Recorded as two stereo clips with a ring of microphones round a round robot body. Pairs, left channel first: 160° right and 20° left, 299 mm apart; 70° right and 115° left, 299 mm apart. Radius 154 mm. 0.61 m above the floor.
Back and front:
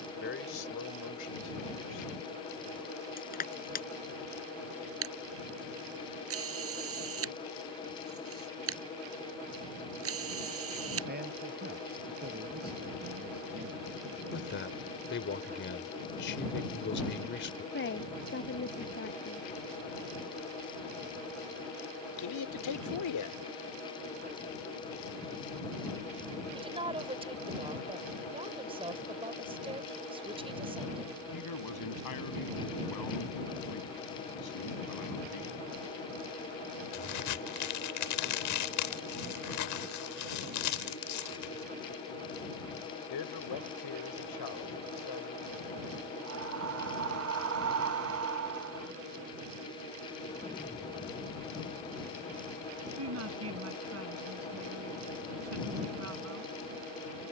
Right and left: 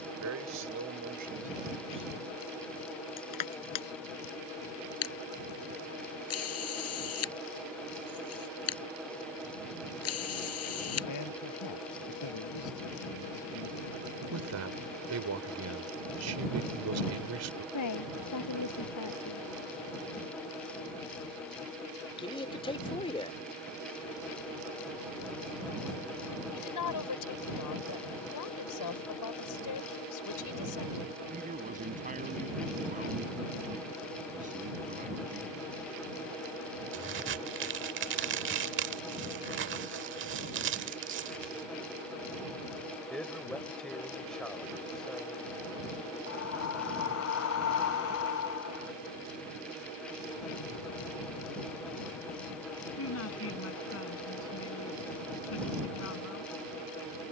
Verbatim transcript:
Very slow motion moves. And perhaps because of this circumstance. With that, they walk again, she making those angry squeaks. Ray, try to listen faster. You needed to take four then. He did not overtake the car, but found himself above the staircase, which he descended. Peter was entirely overwhelmed with grief, listening to the record. Andrew left the table and showered, saying, "Do not heed my friend, Miss Neely," said Missus Brownlow.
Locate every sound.
0.2 s a man speaking: 145° left; by 2.3 s 170° right
3.2 s crushing: 95° right
5.0 s a camera shutter: 25° right
11.1 s a man speaking: 40° right
14.3 s a man speaking: 150° left
17.7 s a woman speaking: 105° right
22.2 s a man speaking: 140° right
26.5 s a woman speaking: 50° right
31.3 s a man speaking: straight behind
36.9 s a crack: 165° left
43.1 s a man speaking: 155° right
46.3 s breathing: 20° right
50.3 s an explosion: 80° right
53.0 s a woman speaking: 20° right